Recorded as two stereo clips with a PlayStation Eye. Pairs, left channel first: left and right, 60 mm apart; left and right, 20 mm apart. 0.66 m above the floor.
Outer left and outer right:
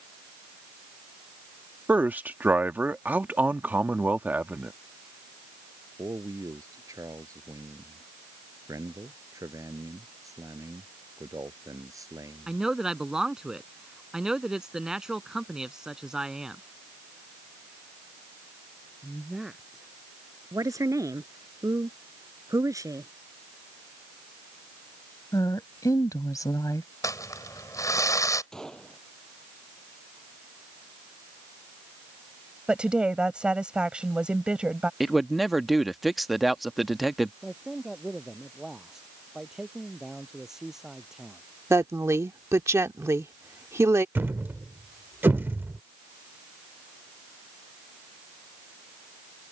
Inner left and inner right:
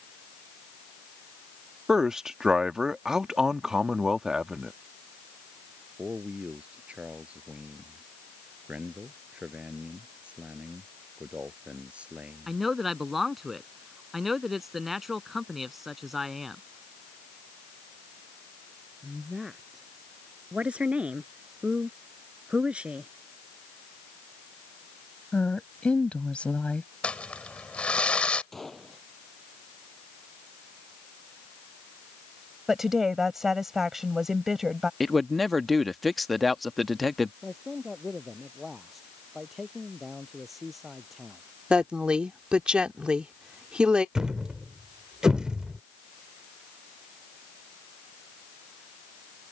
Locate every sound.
1.9 s a man speaking: 30° right (ahead or behind)
6.0 s a man speaking: 75° right (ahead or behind)
12.5 s a man speaking: 10° right (ahead or behind)
19.0 s a woman speaking: 5° right (ahead or behind)
20.5 s a woman speaking: 70° right (ahead or behind)
25.3 s a woman speaking: 80° left
27.0 s crumpling: 75° left (ahead or behind)
28.5 s a gunshot: 10° left (ahead or behind)
32.7 s a woman speaking: 15° right (ahead or behind)
35.0 s a man speaking: centre (ahead or behind)
37.4 s a man speaking: 5° right (ahead or behind)
41.7 s a woman speaking: 55° right (ahead or behind)
44.1 s a thud: 40° right (ahead or behind)